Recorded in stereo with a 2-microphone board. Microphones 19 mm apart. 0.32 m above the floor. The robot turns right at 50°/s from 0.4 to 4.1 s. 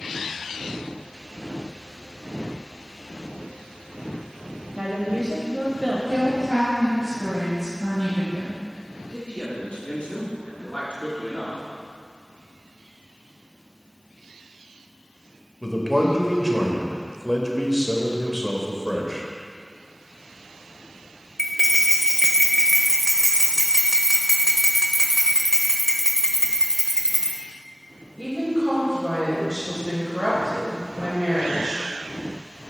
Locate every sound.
4.8 s a woman speaking: 45° right (ahead or behind), 1.2 m
6.1 s a woman speaking: 10° left (ahead or behind), 1.7 m
9.1 s a man speaking: 50° left (ahead or behind), 1.6 m
15.6 s a man speaking: 10° left (ahead or behind), 0.9 m
21.4 s cutlery clinking: 30° left (ahead or behind), 0.7 m
28.2 s a woman speaking: 10° left (ahead or behind), 1.3 m